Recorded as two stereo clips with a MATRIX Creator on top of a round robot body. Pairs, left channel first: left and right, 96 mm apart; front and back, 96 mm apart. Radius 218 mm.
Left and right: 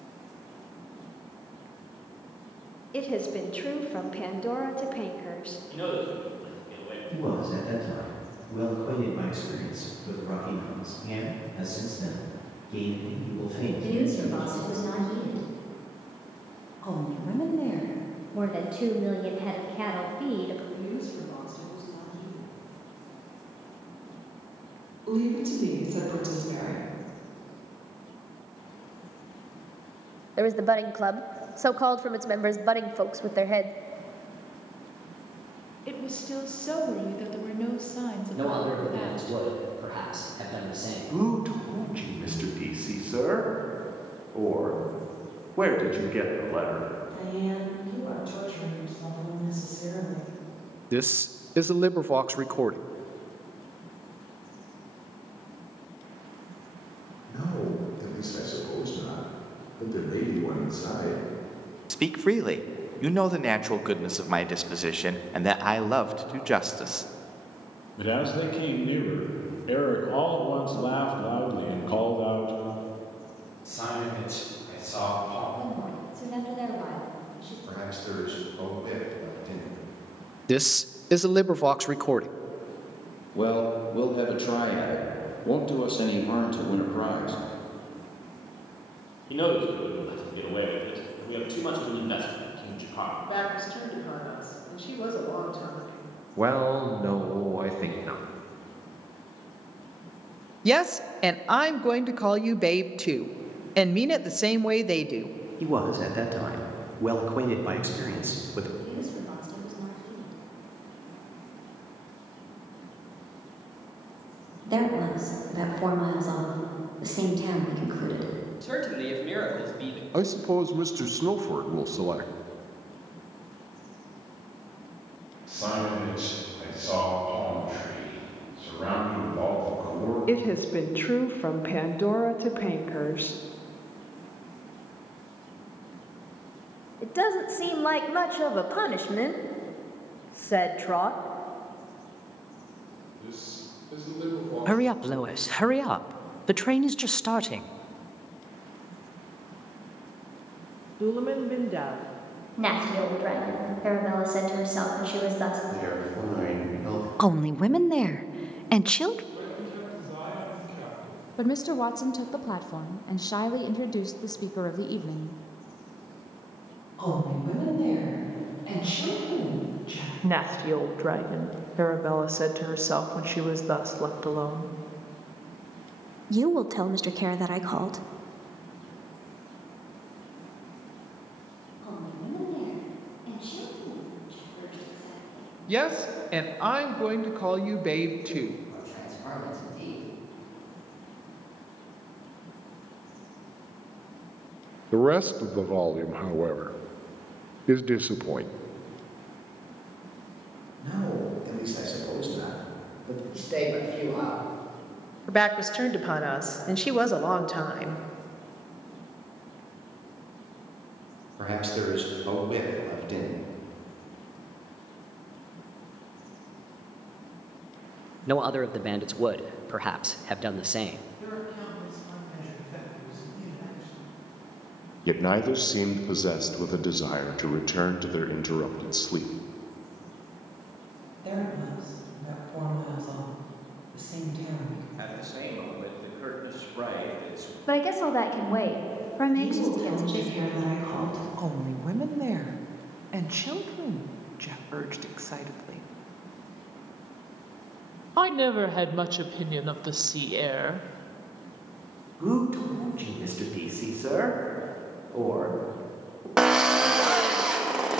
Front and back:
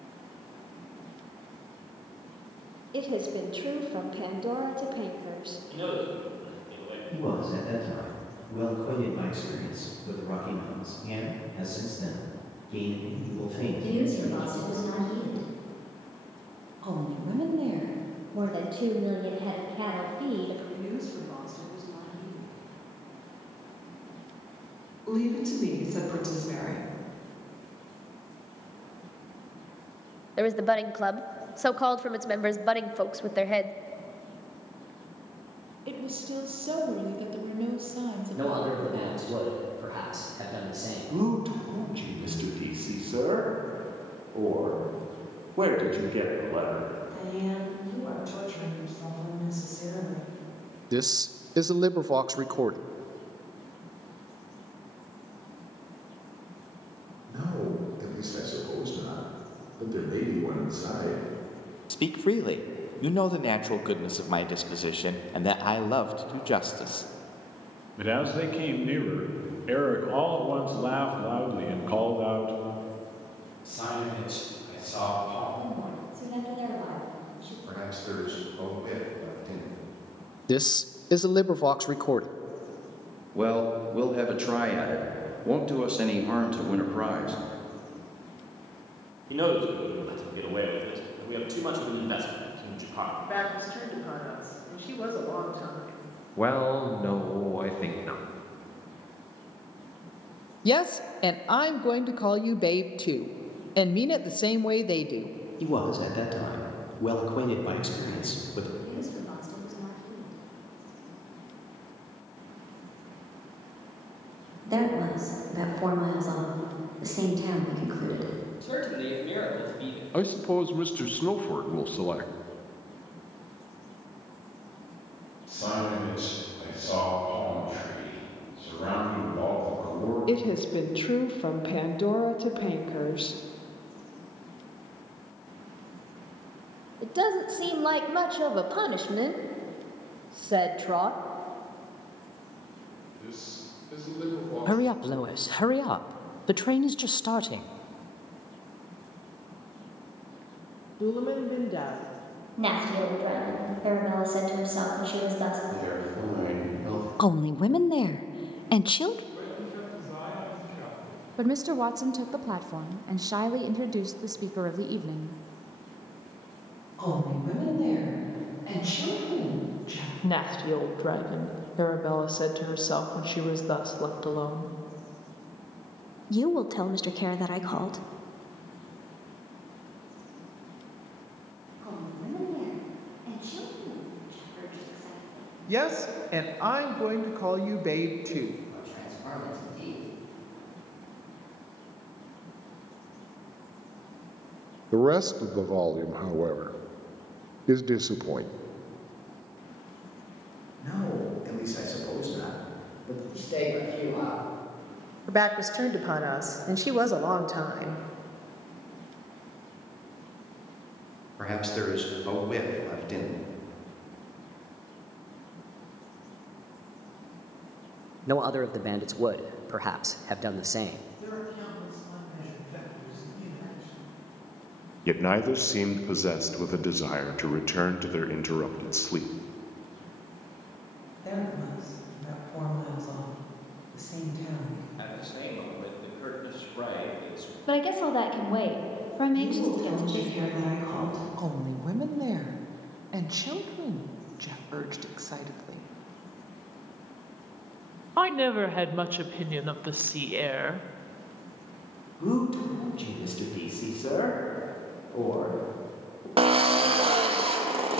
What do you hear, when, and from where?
2.9 s a woman speaking: 165° left, 1.7 m
5.7 s a man speaking: 165° left, 3 m
7.1 s a man speaking: 40° left, 6 m
13.8 s a woman speaking: 25° left, 4.5 m
16.8 s a woman speaking: 160° left, 1.5 m
18.3 s a woman speaking: 165° right, 1.5 m
20.7 s a woman speaking: 90° left, 1.9 m
25.1 s a woman speaking: 85° right, 4 m
30.4 s a woman speaking: 90° right, 0.6 m
35.9 s a woman speaking: 170° left, 1.7 m
38.4 s a man speaking: 130° right, 1.8 m
41.1 s a man speaking: 165° right, 2 m
47.1 s a woman speaking: 55° left, 5 m
50.9 s a man speaking: 150° right, 0.5 m
57.3 s a man speaking: 135° left, 3 m
61.9 s a man speaking: 5° right, 0.8 m
68.0 s a man speaking: 110° left, 1.9 m
73.7 s a man speaking: 25° left, 5.5 m
75.6 s a woman speaking: 175° right, 4 m
77.7 s a man speaking: 135° right, 4 m
80.5 s a man speaking: straight ahead, 0.5 m
83.3 s a man speaking: 100° left, 1.5 m
89.3 s a man speaking: 130° left, 1.7 m
93.2 s a woman speaking: 70° left, 2.5 m
96.4 s a man speaking: 55° right, 1.3 m
100.7 s a woman speaking: 5° right, 0.6 m
105.6 s a man speaking: 20° right, 1.8 m
108.8 s a woman speaking: 55° right, 3 m
114.7 s a woman speaking: 130° right, 2.5 m
118.6 s a man speaking: 5° left, 3 m
120.1 s a man speaking: 65° right, 1.1 m
125.5 s a man speaking: 5° right, 4 m
130.3 s a woman speaking: 20° left, 1.1 m
137.0 s a woman speaking: 155° left, 1.0 m
143.2 s a man speaking: 85° right, 4 m
144.7 s a woman speaking: 10° left, 0.5 m
151.0 s a woman speaking: 25° right, 1.0 m
152.6 s a woman speaking: 170° right, 2.5 m
155.7 s a man speaking: 170° right, 3.5 m
157.2 s a woman speaking: 10° left, 0.5 m
159.3 s a man speaking: 60° right, 3.5 m
161.4 s a woman speaking: 130° left, 0.6 m
167.0 s a woman speaking: 50° left, 5.5 m
170.2 s a woman speaking: 30° right, 1.1 m
176.3 s a woman speaking: 40° right, 0.7 m
181.8 s a woman speaking: 110° left, 2 m
185.7 s a woman speaking: 155° right, 1.2 m
188.7 s a man speaking: 30° left, 5.5 m
194.9 s a man speaking: 160° right, 0.6 m
200.8 s a man speaking: 65° right, 3 m
203.3 s a man speaking: 5° right, 4.5 m
205.3 s a woman speaking: 170° left, 1.1 m
211.4 s a man speaking: 85° right, 2.5 m
218.3 s a man speaking: 160° right, 0.6 m
221.2 s a man speaking: 20° left, 6 m
225.1 s a man speaking: 55° left, 1.0 m
231.2 s a woman speaking: 60° right, 3.5 m
235.0 s a man speaking: 40° right, 2.5 m
237.7 s a woman speaking: 30° left, 1.2 m
239.3 s a woman speaking: 135° right, 2.5 m
241.4 s a woman speaking: 145° right, 1.1 m
248.2 s a woman speaking: 115° right, 0.6 m
252.2 s a man speaking: 25° right, 2.5 m
256.4 s a drill: 170° right, 1.0 m